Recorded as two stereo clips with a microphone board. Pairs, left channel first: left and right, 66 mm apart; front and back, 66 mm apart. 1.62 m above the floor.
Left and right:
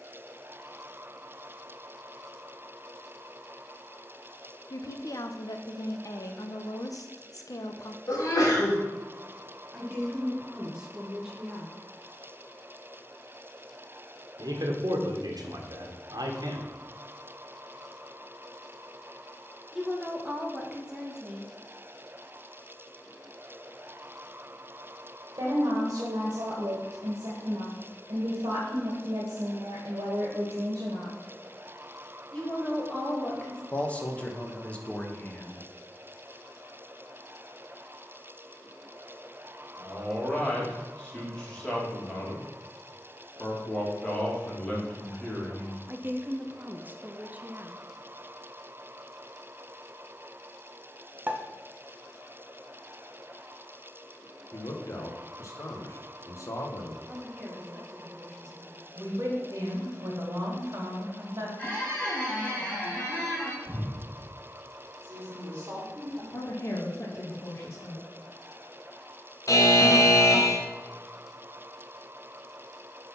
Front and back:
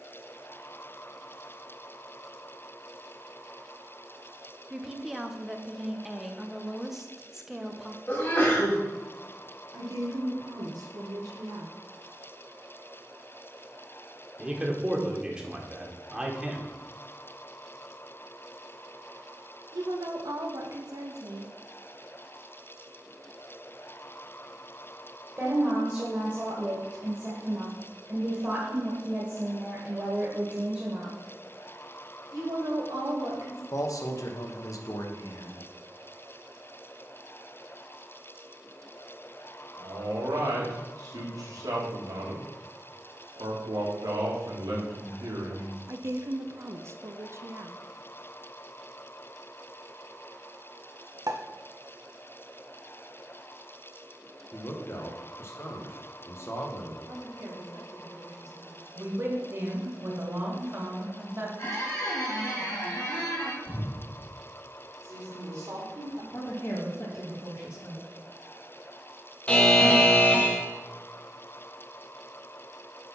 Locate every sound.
4.7 s a woman speaking: 95° left, 1.0 m
8.1 s a sneeze: 55° left, 3.5 m
9.7 s a woman speaking: 170° right, 2 m
14.4 s a man speaking: 105° right, 1.7 m
19.7 s a woman speaking: 170° right, 1.6 m
25.4 s a woman speaking: 110° right, 2 m
32.3 s a woman speaking: 170° left, 3 m
33.7 s a man speaking: 20° left, 1.3 m
39.8 s a man speaking: 165° left, 2.5 m
45.9 s a woman speaking: 145° right, 0.7 m
51.3 s a pop: 150° right, 0.8 m
54.5 s a man speaking: 45° left, 1.4 m
57.1 s a woman speaking: 175° left, 3 m
59.0 s a woman speaking: 130° right, 3 m
61.6 s a squeak: 25° left, 4.5 m
63.6 s breathing: 25° left, 4.5 m
65.0 s a woman speaking: 145° right, 4.5 m
66.3 s a woman speaking: 40° left, 1.8 m
69.5 s a buzzer: 65° left, 1.3 m